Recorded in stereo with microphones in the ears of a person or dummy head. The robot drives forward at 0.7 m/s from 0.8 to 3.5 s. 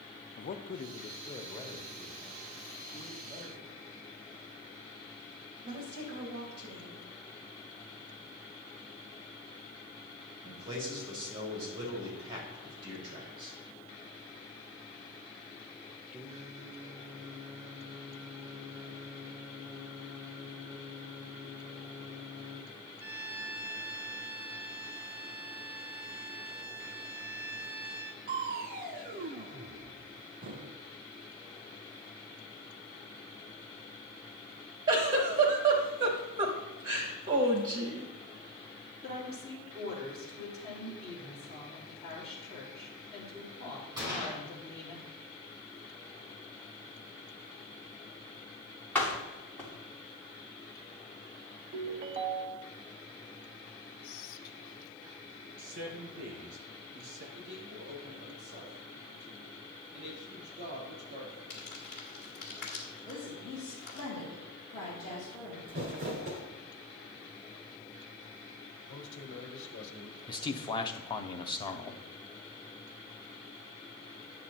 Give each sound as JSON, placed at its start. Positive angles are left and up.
{"t": 0.4, "sound": "a man speaking", "side_deg": 40, "distance_m": 0.5}
{"t": 5.6, "sound": "a woman speaking", "side_deg": -25, "distance_m": 3.5}
{"t": 10.4, "sound": "a man speaking", "side_deg": -25, "distance_m": 3.0}
{"t": 16.1, "sound": "singing", "side_deg": -10, "distance_m": 0.8}
{"t": 23.0, "sound": "a violin", "side_deg": -20, "distance_m": 0.6}
{"t": 28.3, "sound": "crushing", "side_deg": -45, "distance_m": 0.7}
{"t": 34.9, "sound": "a giggle", "side_deg": -25, "distance_m": 1.0}
{"t": 39.0, "sound": "a woman speaking", "side_deg": 25, "distance_m": 3.5}
{"t": 44.0, "sound": "a gunshot", "side_deg": -20, "distance_m": 4.0}
{"t": 49.0, "sound": "a door slam", "side_deg": 5, "distance_m": 1.4}
{"t": 51.7, "sound": "a ringtone", "side_deg": -35, "distance_m": 0.5}
{"t": 54.0, "sound": "whispering", "side_deg": 75, "distance_m": 0.9}
{"t": 55.6, "sound": "a man speaking", "side_deg": -60, "distance_m": 2.0}
{"t": 57.4, "sound": "a man speaking", "side_deg": -55, "distance_m": 3.5}
{"t": 61.5, "sound": "crumpling", "side_deg": 45, "distance_m": 2.5}
{"t": 63.1, "sound": "a woman speaking", "side_deg": 20, "distance_m": 2.5}
{"t": 65.7, "sound": "crumpling", "side_deg": -40, "distance_m": 1.7}
{"t": 68.9, "sound": "a man speaking", "side_deg": 70, "distance_m": 1.2}
{"t": 70.3, "sound": "a man speaking", "side_deg": 20, "distance_m": 0.7}